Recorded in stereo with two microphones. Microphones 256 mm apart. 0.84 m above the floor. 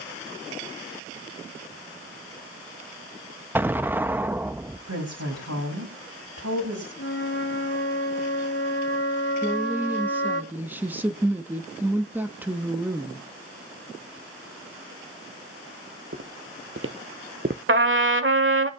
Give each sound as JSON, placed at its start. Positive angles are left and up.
{"t": 3.5, "sound": "an explosion", "side_deg": -10, "distance_m": 0.7}
{"t": 4.9, "sound": "a woman speaking", "side_deg": -80, "distance_m": 5.0}
{"t": 7.0, "sound": "a flute", "side_deg": 45, "distance_m": 3.5}
{"t": 9.4, "sound": "a woman speaking", "side_deg": -5, "distance_m": 1.3}
{"t": 16.1, "sound": "footsteps", "side_deg": -55, "distance_m": 2.5}
{"t": 17.7, "sound": "a trumpet", "side_deg": -50, "distance_m": 1.3}